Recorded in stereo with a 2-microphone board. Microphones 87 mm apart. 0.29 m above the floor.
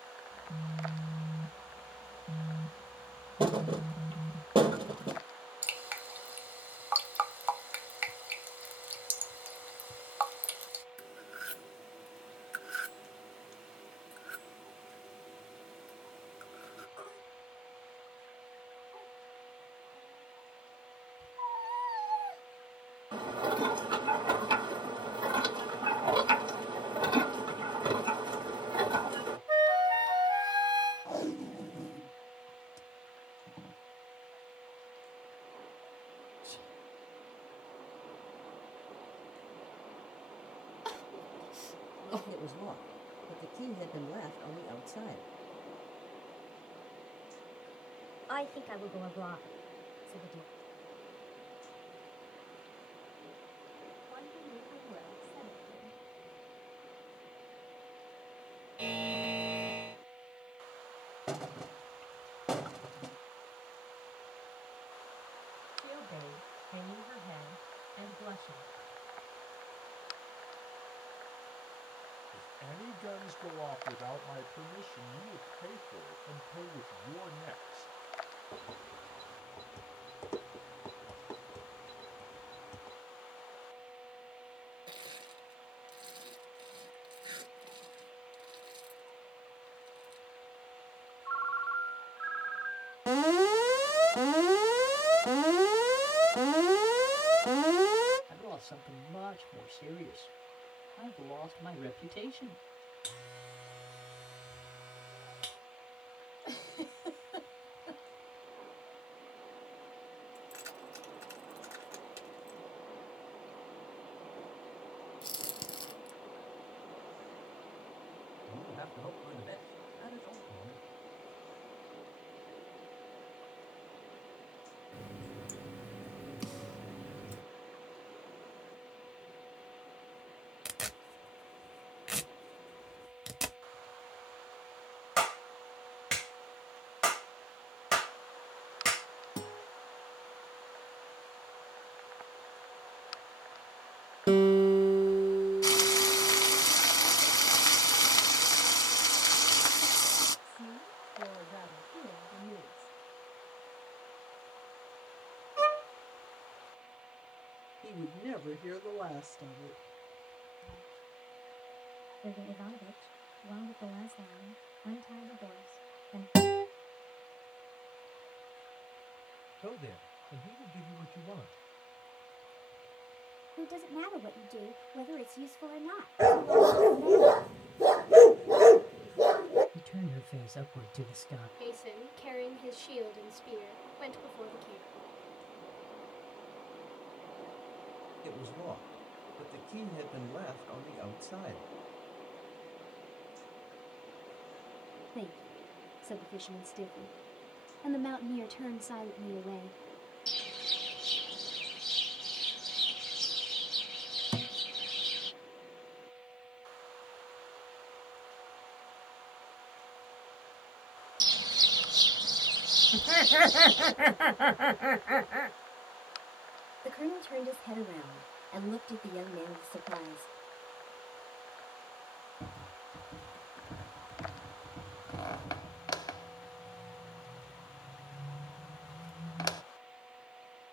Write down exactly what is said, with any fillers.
Oh, it was locked, but the key had been left on the outside. I think I will go abroad, said the Duke. One who knew her well said it. She obeyed, hanging her head and blushing. Any guns go off without my permission, you will pay for it and pay with your necks. I brought something much more serious. I've lost my reputation. You have to hope for the best. That is all. He would never hear the last of it. Sergei Ivanovich wound up the last line, untied the horse, and... Go there, and he will give you what you want. It doesn't matter what you do, whether it's useful or not. He turned her face upward to the sky. Jason, carrying his shield and spear, went before the king. It was locked, but the key had been left on the outside. Thank you, said the fisherman stiffly, and the mountaineer turned silently away. The colonel turned his head around and looked at the young man with surprise.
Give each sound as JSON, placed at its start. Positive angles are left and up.
{"t": 0.3, "sound": "a phone buzzing", "side_deg": 15, "distance_m": 1.1}
{"t": 3.4, "sound": "a thud", "side_deg": -80, "distance_m": 1.2}
{"t": 5.6, "sound": "dripping", "side_deg": -20, "distance_m": 0.5}
{"t": 11.0, "sound": "cutlery clinking", "side_deg": 0, "distance_m": 1.7}
{"t": 17.0, "sound": "a baby crying", "side_deg": -60, "distance_m": 1.8}
{"t": 23.1, "sound": "dishes clattering", "side_deg": -65, "distance_m": 1.6}
{"t": 29.5, "sound": "a flute", "side_deg": -55, "distance_m": 0.8}
{"t": 31.1, "sound": "tape being pulled", "side_deg": 40, "distance_m": 0.7}
{"t": 36.4, "sound": "whispering", "side_deg": -25, "distance_m": 1.4}
{"t": 40.9, "sound": "crying", "side_deg": -5, "distance_m": 1.2}
{"t": 42.3, "sound": "a woman speaking", "side_deg": 35, "distance_m": 1.4}
{"t": 48.3, "sound": "a woman speaking", "side_deg": 10, "distance_m": 1.0}
{"t": 54.1, "sound": "a woman speaking", "side_deg": -30, "distance_m": 1.3}
{"t": 58.8, "sound": "a buzzer", "side_deg": -15, "distance_m": 0.7}
{"t": 61.3, "sound": "a thud", "side_deg": -5, "distance_m": 0.7}
{"t": 65.8, "sound": "a woman speaking", "side_deg": -35, "distance_m": 2.0}
{"t": 72.3, "sound": "a man speaking", "side_deg": -5, "distance_m": 1.3}
{"t": 78.5, "sound": "keys jangling", "side_deg": 30, "distance_m": 1.4}
{"t": 84.9, "sound": "crushing", "side_deg": -65, "distance_m": 1.2}
{"t": 91.2, "sound": "a ringtone", "side_deg": 25, "distance_m": 1.6}
{"t": 93.1, "sound": "an alarm", "side_deg": -35, "distance_m": 1.1}
{"t": 98.3, "sound": "a man speaking", "side_deg": 10, "distance_m": 2.0}
{"t": 103.0, "sound": "a buzzer", "side_deg": -10, "distance_m": 1.3}
{"t": 106.4, "sound": "a giggle", "side_deg": 50, "distance_m": 0.9}
{"t": 110.3, "sound": "keys jangling", "side_deg": -35, "distance_m": 1.1}
{"t": 115.2, "sound": "a crack", "side_deg": 85, "distance_m": 0.8}
{"t": 118.5, "sound": "a man speaking", "side_deg": 35, "distance_m": 2.0}
{"t": 124.9, "sound": "a running tap", "side_deg": -20, "distance_m": 0.8}
{"t": 126.4, "sound": "a snare drum", "side_deg": 0, "distance_m": 2.0}
{"t": 130.7, "sound": "tearing paper", "side_deg": -5, "distance_m": 0.5}
{"t": 135.2, "sound": "a clap", "side_deg": 5, "distance_m": 1.2}
{"t": 139.4, "sound": "a guitar", "side_deg": 55, "distance_m": 0.5}
{"t": 144.3, "sound": "a guitar", "side_deg": -75, "distance_m": 0.7}
{"t": 145.6, "sound": "frying", "side_deg": 45, "distance_m": 0.7}
{"t": 150.4, "sound": "a woman speaking", "side_deg": 30, "distance_m": 2.0}
{"t": 155.6, "sound": "a violin", "side_deg": -25, "distance_m": 0.8}
{"t": 157.8, "sound": "a woman speaking", "side_deg": -5, "distance_m": 0.9}
{"t": 160.6, "sound": "a squeak", "side_deg": 65, "distance_m": 0.7}
{"t": 162.2, "sound": "a woman speaking", "side_deg": -20, "distance_m": 1.4}
{"t": 166.3, "sound": "a guitar", "side_deg": -10, "distance_m": 0.8}
{"t": 169.6, "sound": "a man speaking", "side_deg": 25, "distance_m": 1.0}
{"t": 173.6, "sound": "a woman speaking", "side_deg": -40, "distance_m": 1.6}
{"t": 176.2, "sound": "a dog barking", "side_deg": -35, "distance_m": 1.3}
{"t": 179.7, "sound": "a man speaking", "side_deg": 10, "distance_m": 1.1}
{"t": 181.6, "sound": "a woman speaking", "side_deg": 0, "distance_m": 1.9}
{"t": 188.2, "sound": "a woman speaking", "side_deg": -25, "distance_m": 1.1}
{"t": 195.2, "sound": "a woman speaking", "side_deg": 5, "distance_m": 1.5}
{"t": 200.3, "sound": "a bird", "side_deg": 5, "distance_m": 1.0}
{"t": 204.3, "sound": "a thud", "side_deg": -60, "distance_m": 0.5}
{"t": 211.2, "sound": "a bird", "side_deg": -50, "distance_m": 0.5}
{"t": 212.9, "sound": "laughter", "side_deg": -5, "distance_m": 2.0}
{"t": 216.8, "sound": "a woman speaking", "side_deg": -20, "distance_m": 1.6}
{"t": 222.4, "sound": "a rattle", "side_deg": 25, "distance_m": 1.5}
{"t": 225.1, "sound": "a squeak", "side_deg": 50, "distance_m": 0.5}